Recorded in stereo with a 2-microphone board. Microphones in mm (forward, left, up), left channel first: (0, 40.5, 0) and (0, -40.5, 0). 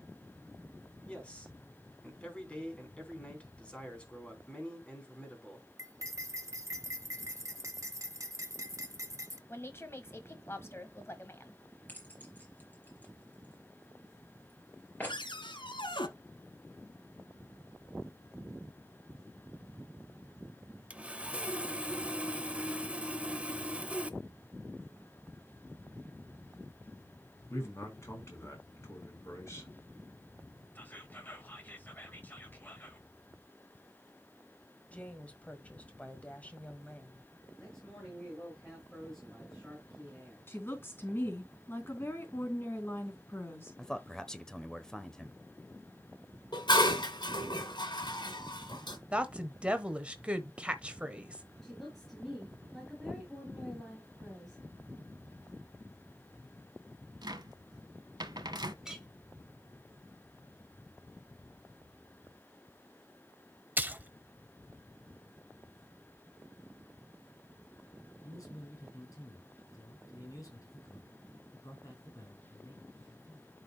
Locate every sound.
1.1 s a man speaking: 15° left (ahead or behind), 3 m
5.8 s cutlery clinking: 45° right (ahead or behind), 0.7 m
9.5 s a woman speaking: 30° left (ahead or behind), 1.5 m
11.9 s keys jangling: 20° left (ahead or behind), 4 m
15.1 s a cupboard door: 80° left, 1.0 m
20.9 s sawing: 15° right (ahead or behind), 0.7 m
27.5 s a man speaking: 35° left (ahead or behind), 3.5 m
30.8 s whispering: 25° left (ahead or behind), 1.5 m
34.9 s a woman speaking: 15° left (ahead or behind), 1.7 m
37.6 s a man speaking: 5° left (ahead or behind), 5.5 m
40.5 s a woman speaking: 30° left (ahead or behind), 3 m
43.8 s a man speaking: 10° left (ahead or behind), 0.9 m
46.5 s dishes clattering: 70° left (ahead or behind), 2 m
49.1 s a woman speaking: 15° right (ahead or behind), 1.1 m
51.6 s a woman speaking: centre (ahead or behind), 4.5 m
57.2 s a cupboard door: 60° right (ahead or behind), 0.9 m
58.9 s a clink: 10° right (ahead or behind), 1.5 m
63.8 s a splash: 25° right (ahead or behind), 0.6 m
68.2 s a man speaking: 45° left (ahead or behind), 5 m